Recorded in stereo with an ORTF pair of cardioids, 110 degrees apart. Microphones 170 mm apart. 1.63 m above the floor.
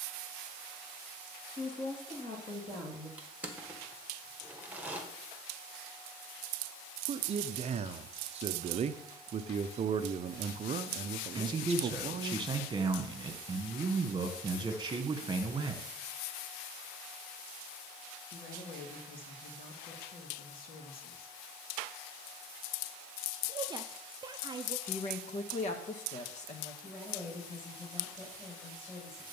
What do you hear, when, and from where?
1.6 s a woman speaking: 30° left, 2.5 m
3.2 s crushing: 10° right, 1.6 m
7.1 s a man speaking: 40° right, 0.6 m
11.3 s a man speaking: 25° right, 1.6 m
18.3 s a woman speaking: 60° left, 2.5 m
23.5 s a woman speaking: 25° right, 0.6 m
24.9 s a woman speaking: 45° left, 1.6 m
26.8 s a woman speaking: 10° left, 6 m